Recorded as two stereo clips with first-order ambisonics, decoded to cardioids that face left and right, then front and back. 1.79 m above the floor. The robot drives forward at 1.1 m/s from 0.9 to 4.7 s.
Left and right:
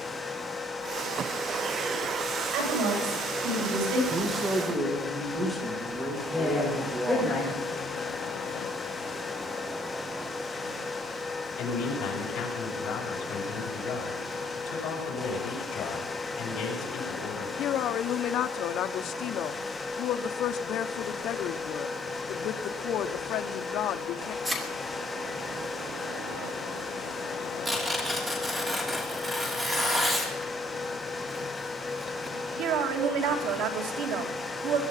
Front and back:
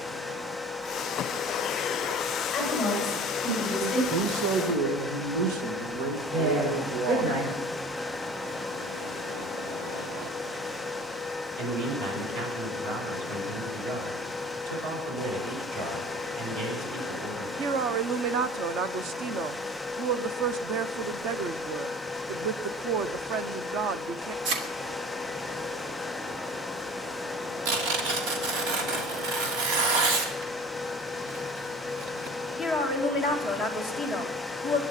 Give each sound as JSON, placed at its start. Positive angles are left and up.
{"t": 2.5, "sound": "a woman speaking", "azimuth_deg": -60, "distance_m": 9.5}
{"t": 4.1, "sound": "a man speaking", "azimuth_deg": -165, "distance_m": 2.5}
{"t": 6.3, "sound": "a woman speaking", "azimuth_deg": -170, "distance_m": 8.0}
{"t": 11.6, "sound": "a man speaking", "azimuth_deg": 145, "distance_m": 7.0}
{"t": 17.6, "sound": "a woman speaking", "azimuth_deg": 135, "distance_m": 0.9}
{"t": 24.4, "sound": "a thud", "azimuth_deg": -170, "distance_m": 3.0}
{"t": 27.6, "sound": "tearing paper", "azimuth_deg": -170, "distance_m": 3.0}
{"t": 32.6, "sound": "a woman speaking", "azimuth_deg": -110, "distance_m": 3.0}